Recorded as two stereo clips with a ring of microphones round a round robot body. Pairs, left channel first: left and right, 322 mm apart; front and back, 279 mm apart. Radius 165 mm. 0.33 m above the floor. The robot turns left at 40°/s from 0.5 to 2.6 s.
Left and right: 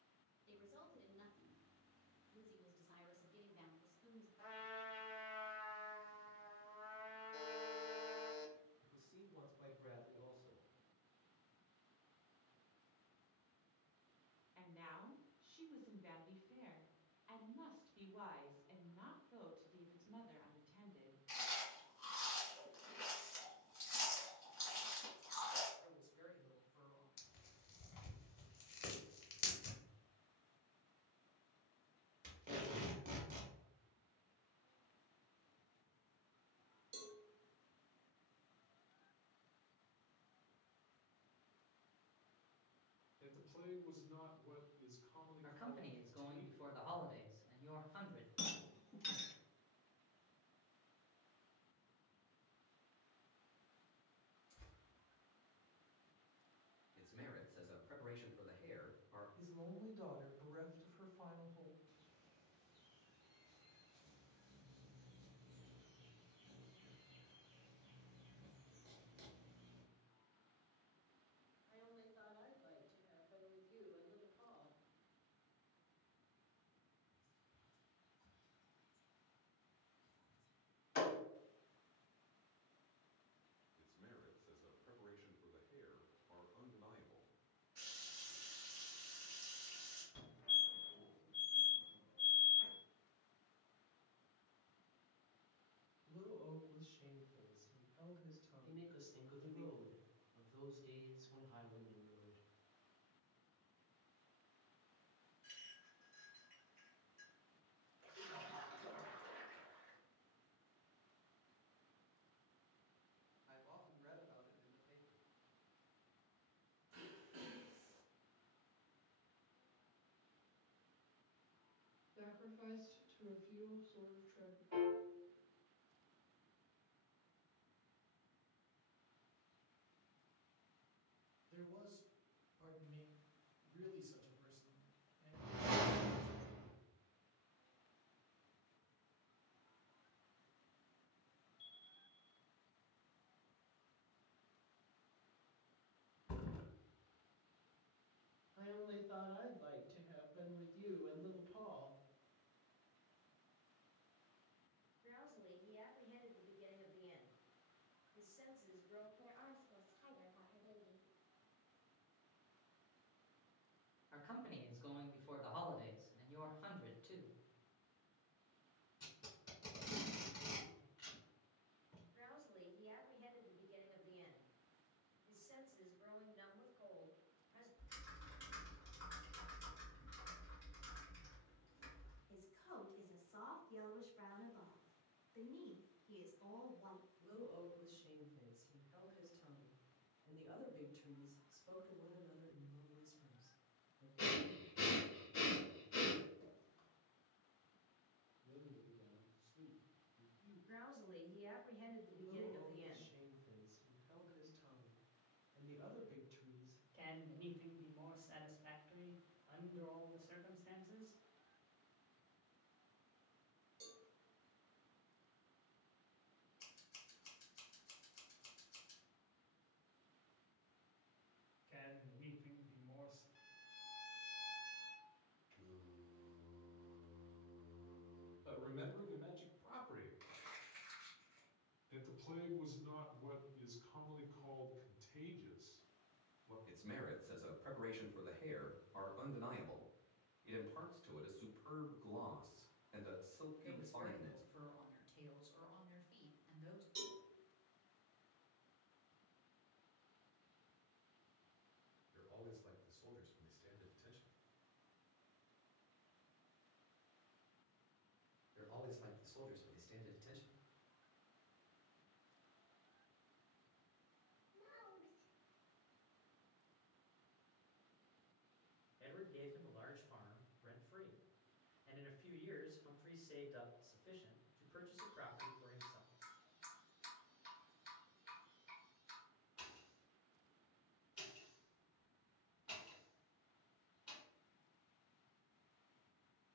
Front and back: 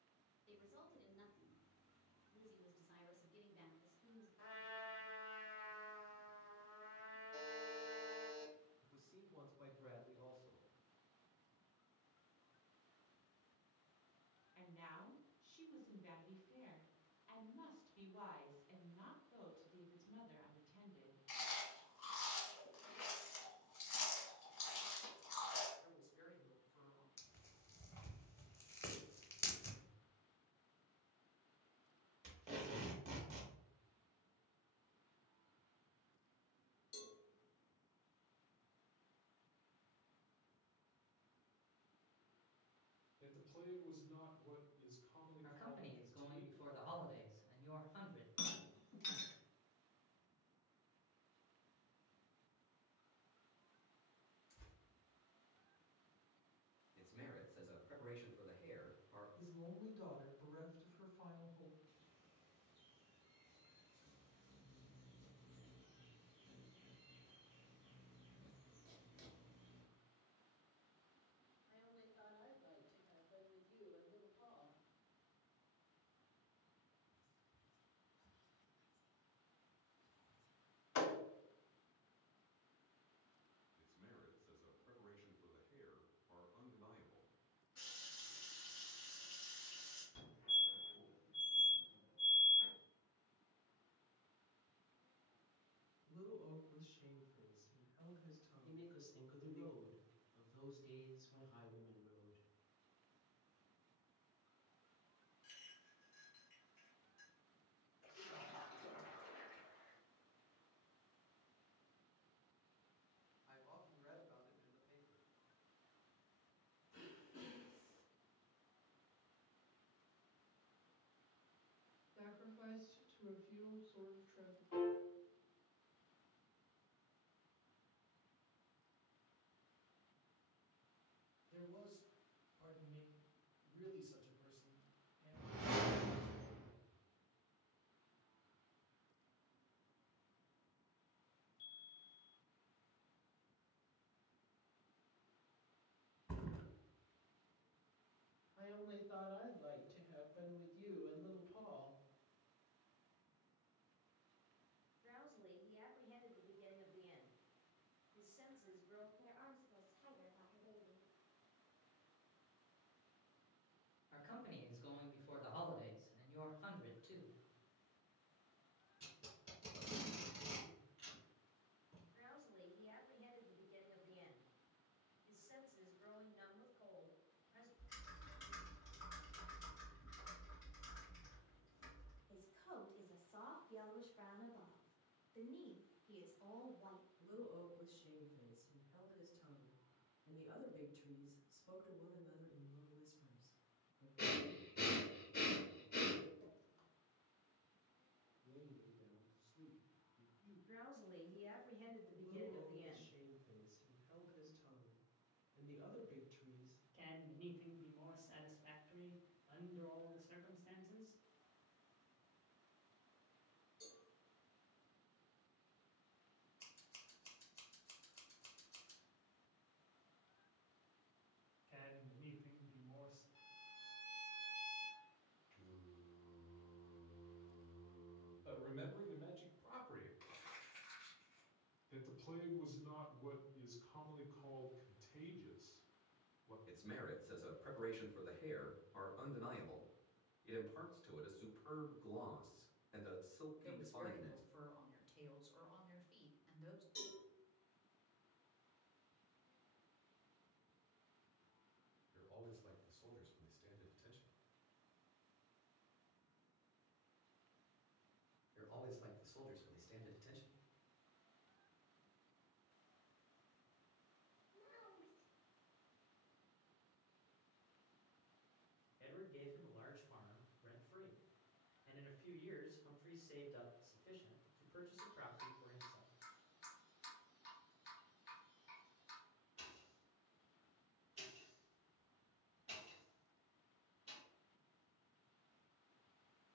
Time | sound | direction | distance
0.5 | a woman speaking | 50° left | 1.7 m
4.4 | a trumpet | 20° left | 1.1 m
7.3 | a buzzer | 90° left | 1.0 m
8.8 | a man speaking | 110° left | 1.1 m
14.6 | a woman speaking | 10° right | 0.9 m
21.3 | chewing | 10° left | 1.1 m
25.8 | a woman speaking | 15° right | 1.8 m
27.2 | tearing paper | 80° left | 0.8 m
32.2 | tape being pulled | 135° right | 0.7 m
36.9 | a cowbell | 35° right | 0.6 m
43.2 | a man speaking | 30° left | 1.3 m
45.4 | a man speaking | 10° right | 1.0 m
48.4 | a rattle | 5° left | 1.3 m
54.5 | tearing paper | 30° left | 1.6 m
57.0 | a man speaking | straight ahead | 1.8 m
59.4 | a woman speaking | 10° right | 1.8 m
61.9 | a bird | 160° right | 1.0 m
68.8 | writing | 140° right | 0.8 m
71.7 | a woman speaking | 15° left | 1.3 m
77.1 | whispering | 135° left | 0.8 m
81.0 | a thud | 25° left | 0.6 m
83.8 | a man speaking | 120° right | 1.2 m
87.8 | a running tap | 50° right | 1.4 m
90.2 | a fire alarm | 15° left | 1.9 m
96.1 | a woman speaking | 15° right | 1.7 m
98.6 | a woman speaking | 50° right | 1.8 m
105.4 | a clink | 20° right | 1.5 m
108.0 | a splash | 60° right | 1.2 m
113.5 | a man speaking | 115° right | 1.7 m
116.9 | throat clearing | 70° right | 0.6 m
122.2 | a woman speaking | 100° left | 1.2 m
124.7 | a piano | 50° right | 1.6 m
131.5 | a man speaking | 65° right | 1.1 m
135.3 | a whoosh | 135° right | 0.5 m
141.6 | a chime | 20° left | 0.9 m
146.3 | a thud | 85° left | 0.9 m
148.6 | a woman speaking | 70° right | 1.2 m
155.0 | a woman speaking | 105° left | 1.0 m
159.2 | a woman speaking | 120° right | 1.2 m
164.1 | a man speaking | 10° left | 0.9 m
169.0 | tape being pulled | 150° left | 1.2 m
172.1 | a woman speaking | 40° right | 1.9 m
177.8 | typing on a keyboard | 70° right | 1.8 m
182.3 | a woman speaking | 60° left | 1.1 m
187.2 | a woman speaking | 45° right | 1.7 m
194.2 | breathing | 50° left | 0.7 m
196.4 | dripping | 140° left | 1.1 m
198.4 | a man speaking | 10° right | 1.8 m
200.7 | a woman speaking | 175° right | 1.2 m
202.2 | a woman speaking | 135° right | 1.1 m
206.9 | a woman speaking | 130° right | 1.0 m
213.8 | a cowbell | 75° right | 1.0 m
216.6 | scissors | 75° left | 1.0 m
221.7 | a woman speaking | 60° right | 2.0 m
223.3 | a violin | 65° left | 0.6 m
225.5 | singing | 60° right | 1.8 m
228.4 | a man speaking | 35° left | 1.3 m
230.2 | crumpling | 45° right | 1.4 m
231.9 | a man speaking | 55° right | 1.6 m
236.7 | a man speaking | 45° right | 1.6 m
243.6 | a woman speaking | 90° left | 0.9 m
246.9 | a cowbell | 55° right | 1.8 m
252.1 | a man speaking | 150° right | 1.5 m
258.6 | a man speaking | 65° right | 1.6 m
264.5 | a child speaking | 65° left | 0.6 m
269.0 | a man speaking | 25° left | 1.0 m
275.0 | dripping | 25° right | 1.4 m
279.6 | a pop | 175° right | 1.5 m